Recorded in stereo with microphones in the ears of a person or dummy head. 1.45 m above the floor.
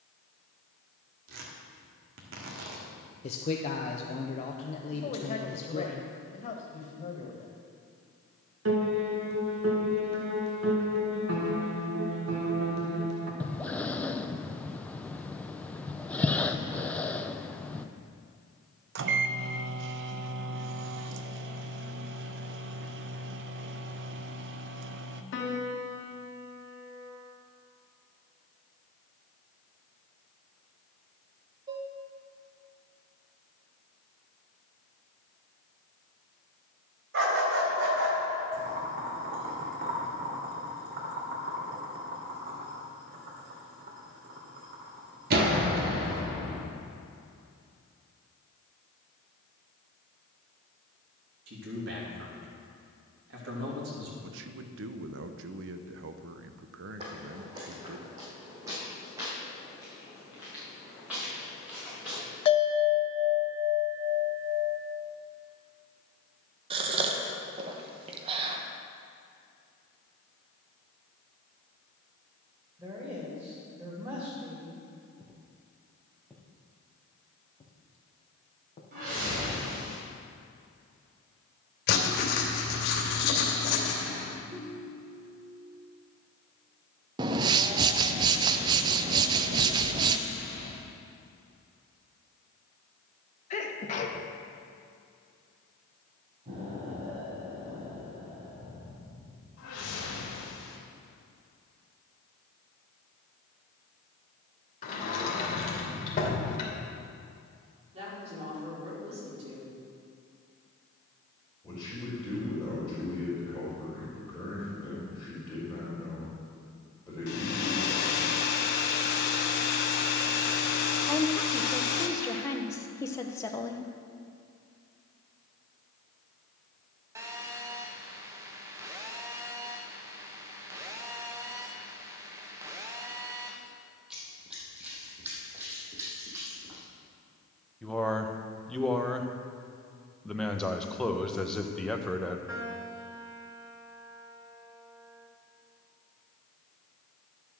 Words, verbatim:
His quick eyes wandered alternately Before we between head to his the foot. parade, it helps to be familiar with it. She drew back from it. After a moment's What she would do without Juliet to help her in preparing for them, she didn't. There is. There must be. That was an offer worth listening to. What she would do without Juliet to help her in preparing for them, she did not know. But at least I am happy to have pleased your highness, he said steadily. You are... you are... The man's eyes closed as if the effort at...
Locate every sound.
1.3 s tearing paper: 60° right (ahead or behind), 1.7 m
3.2 s a man speaking: 35° left (ahead or behind), 0.7 m
4.9 s a man speaking: 40° left (ahead or behind), 1.6 m
8.7 s a piano: 80° right, 1.8 m
13.4 s breathing: 5° left (ahead or behind), 0.6 m
18.9 s a microwave: 70° right (ahead or behind), 0.7 m
25.3 s a piano: 70° left (ahead or behind), 1.8 m
31.7 s dishes clattering: 25° right (ahead or behind), 0.8 m
37.1 s a dog barking: 75° right (ahead or behind), 3.5 m
38.5 s boiling: 60° right (ahead or behind), 2 m
45.3 s a door slam: 55° right (ahead or behind), 2.5 m
51.5 s a man speaking: 70° right (ahead or behind), 2.5 m
54.2 s a man speaking: 80° right, 0.8 m
57.0 s footsteps: 30° right (ahead or behind), 3 m; by 62.4 s 5° right (ahead or behind), 7 m
62.5 s a bell: 35° left (ahead or behind), 1.0 m
66.7 s a gasp: 30° right (ahead or behind), 1.1 m
72.8 s a man speaking: 20° right (ahead or behind), 2.5 m
75.2 s footsteps: 15° right (ahead or behind), 1.6 m; by 78.8 s 40° left (ahead or behind), 3 m
78.9 s a whoosh: 50° right (ahead or behind), 4 m
81.9 s writing: 65° left (ahead or behind), 2.5 m
84.5 s a ringtone: 30° right (ahead or behind), 2.5 m
87.2 s a whoosh: 25° right (ahead or behind), 0.6 m
93.5 s a sneeze: 40° left (ahead or behind), 1.5 m
96.5 s an explosion: 40° right (ahead or behind), 4 m
99.6 s a whoosh: 85° left, 2.5 m
104.8 s a sliding door: 45° left (ahead or behind), 2.5 m
107.9 s a woman speaking: 35° right (ahead or behind), 4.5 m
111.6 s a man speaking: 10° left (ahead or behind), 4 m
117.3 s a hair dryer: 55° left (ahead or behind), 1.0 m
121.1 s a woman speaking: 15° left (ahead or behind), 0.9 m
127.2 s a phone buzzing: 15° right (ahead or behind), 1.0 m
134.1 s running footsteps: 5° right (ahead or behind), 3 m; by 136.8 s 15° right (ahead or behind), 5 m
137.8 s a man speaking: 5° left (ahead or behind), 0.9 m
142.5 s a piano: 20° right (ahead or behind), 1.7 m